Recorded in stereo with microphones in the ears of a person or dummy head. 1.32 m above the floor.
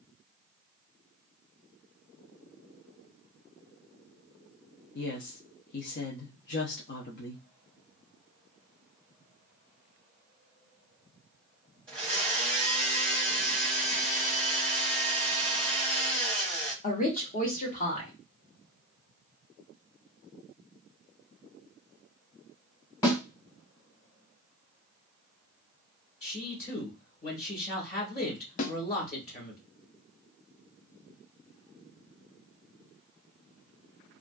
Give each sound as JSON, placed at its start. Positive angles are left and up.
{"t": 5.0, "sound": "a woman speaking", "side_deg": 65, "distance_m": 0.6}
{"t": 11.9, "sound": "a blender", "side_deg": 0, "distance_m": 0.8}
{"t": 16.8, "sound": "a woman speaking", "side_deg": 35, "distance_m": 0.8}
{"t": 23.0, "sound": "a snare drum", "side_deg": 15, "distance_m": 1.3}
{"t": 26.2, "sound": "a man speaking", "side_deg": 40, "distance_m": 1.0}
{"t": 28.6, "sound": "a snare drum", "side_deg": 45, "distance_m": 0.6}